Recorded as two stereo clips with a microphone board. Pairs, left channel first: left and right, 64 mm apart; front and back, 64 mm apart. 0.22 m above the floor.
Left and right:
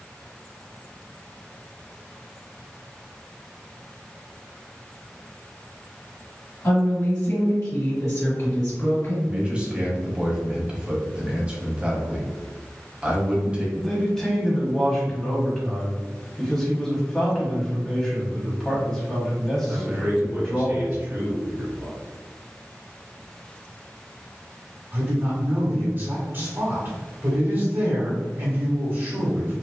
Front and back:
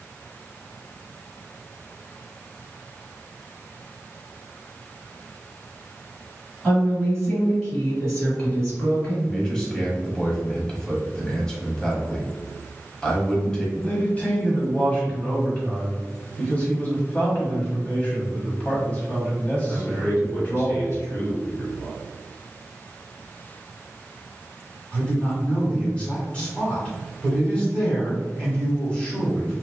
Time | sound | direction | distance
6.6 | a woman speaking | 65° left | 1.7 m
9.2 | a man speaking | 55° right | 1.0 m
13.8 | a man speaking | 20° left | 1.1 m
19.7 | a man speaking | 25° right | 1.8 m
24.9 | a woman speaking | 60° right | 1.7 m